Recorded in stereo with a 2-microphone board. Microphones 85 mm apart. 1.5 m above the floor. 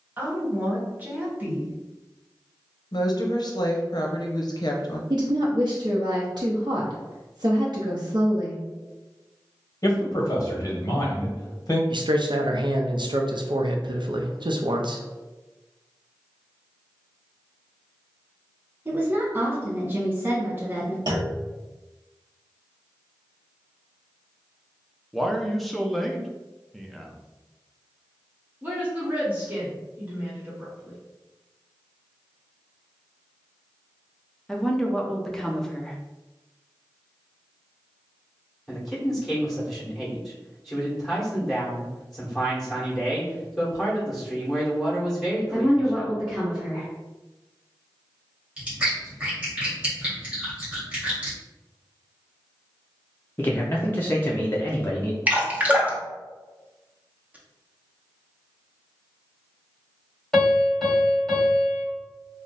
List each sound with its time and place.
0.2 s a woman speaking: 25° right (ahead or behind), 1.5 m
2.9 s a woman speaking: 60° left (ahead or behind), 0.7 m
5.1 s a woman speaking: 60° right (ahead or behind), 0.6 m
9.8 s a man speaking: 40° left (ahead or behind), 1.0 m
11.9 s a man speaking: 75° right (ahead or behind), 0.5 m
18.9 s a woman speaking: 25° right (ahead or behind), 1.6 m
21.1 s a clunk: 60° right (ahead or behind), 1.0 m
25.1 s a man speaking: centre (ahead or behind), 0.6 m
28.6 s a woman speaking: 25° right (ahead or behind), 1.1 m
34.5 s a woman speaking: 5° left (ahead or behind), 0.7 m
38.7 s a man speaking: 5° left (ahead or behind), 2.0 m
45.5 s a woman speaking: 5° right (ahead or behind), 1.5 m
48.6 s chewing: 15° right (ahead or behind), 1.6 m
53.4 s a man speaking: 25° left (ahead or behind), 0.6 m
55.3 s dripping: 20° right (ahead or behind), 0.7 m
60.3 s a piano: 5° left (ahead or behind), 1.9 m